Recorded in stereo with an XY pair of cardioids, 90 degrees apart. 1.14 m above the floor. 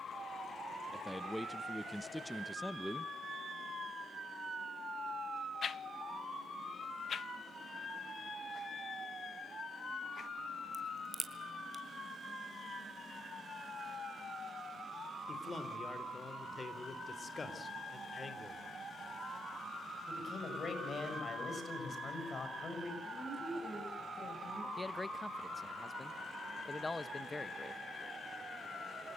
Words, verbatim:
if they had waited for the Constituent Assembly, he flung the article on the table with disgust and anger. He became a great man by listing his unthought, hungry... He had great confidence in her husband. It had always been very great.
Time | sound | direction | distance
0.9 | a man speaking | straight ahead | 0.8 m
5.6 | a whoosh | 50° left | 0.8 m
10.7 | a crack | 20° right | 3.5 m
15.3 | a man speaking | 30° left | 3.5 m
20.1 | a man speaking | 45° left | 7 m
23.0 | a woman speaking | straight ahead | 7 m
24.8 | a man speaking | 20° left | 1.0 m